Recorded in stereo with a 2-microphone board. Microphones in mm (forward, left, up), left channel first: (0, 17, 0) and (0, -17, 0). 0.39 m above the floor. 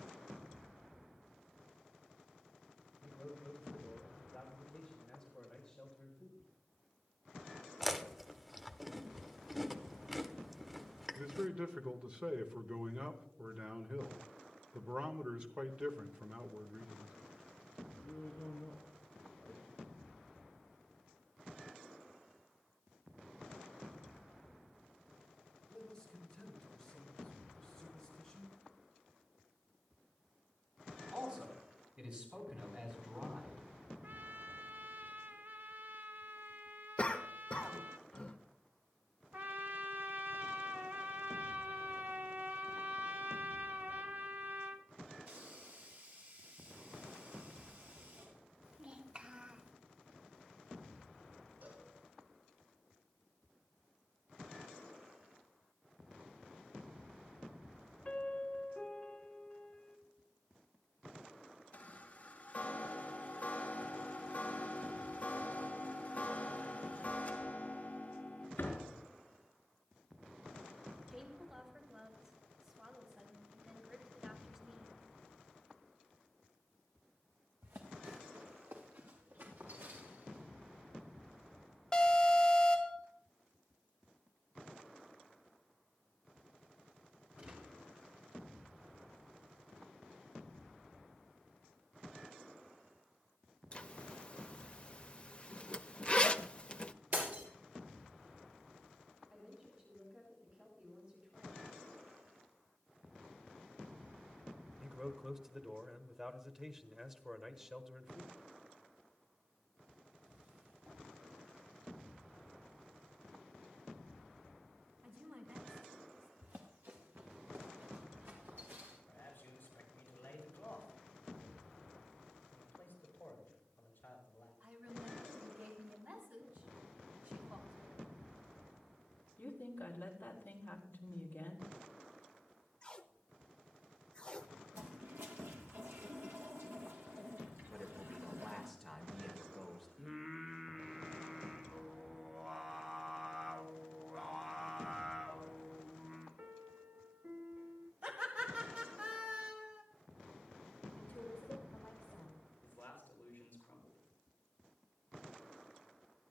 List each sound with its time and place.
3.0 s a man speaking: 15° left (ahead or behind), 2.5 m
7.8 s chewing: 5° right (ahead or behind), 0.9 m
11.2 s a man speaking: 35° right (ahead or behind), 1.0 m
17.9 s a man speaking: 70° left (ahead or behind), 3 m
25.7 s a man speaking: 10° left (ahead or behind), 6 m
31.1 s a man speaking: 30° right (ahead or behind), 3.5 m
34.0 s a trumpet: 60° right (ahead or behind), 0.6 m
37.0 s a cough: 35° left (ahead or behind), 0.9 m
39.3 s a trumpet: 60° right (ahead or behind), 1.2 m
45.2 s a hiss: 75° right (ahead or behind), 9.5 m
48.6 s a child speaking: 30° right (ahead or behind), 1.0 m
51.6 s a cowbell: 65° right (ahead or behind), 8.5 m
58.0 s a piano: 30° left (ahead or behind), 1.6 m
61.7 s a chime: 40° left (ahead or behind), 2.5 m
68.6 s a door slam: 70° left (ahead or behind), 4.5 m
71.1 s a woman speaking: 15° right (ahead or behind), 1.6 m
77.6 s running footsteps: 80° right, 2 m
81.9 s an alarm: 20° left (ahead or behind), 2 m
87.4 s a gunshot: 35° right (ahead or behind), 2.5 m
93.7 s a zipper: 35° left (ahead or behind), 0.6 m
97.1 s breaking glass: 70° right (ahead or behind), 5.5 m
99.3 s a woman speaking: 30° right (ahead or behind), 5 m
104.8 s a man speaking: 15° right (ahead or behind), 1.4 m
110.2 s a drawer: 55° right (ahead or behind), 10 m
115.0 s a woman speaking: 65° right (ahead or behind), 2.5 m
116.4 s running footsteps: 65° right (ahead or behind), 1.7 m; by 119.0 s 75° right (ahead or behind), 5.5 m
119.1 s a man speaking: 60° left (ahead or behind), 6 m
124.6 s a woman speaking: 60° right (ahead or behind), 3.5 m
129.4 s a woman speaking: 60° left (ahead or behind), 3 m
132.8 s tape being pulled: 25° left (ahead or behind), 0.9 m
134.7 s a toilet flushing: 85° right, 2 m
137.7 s a man speaking: centre (ahead or behind), 1.6 m
140.0 s singing: 10° right (ahead or behind), 2 m
146.4 s a piano: 80° right, 1.1 m
148.0 s laughter: 40° right (ahead or behind), 1.7 m
151.0 s a woman speaking: 65° left (ahead or behind), 2 m
152.6 s a man speaking: 55° left (ahead or behind), 6.5 m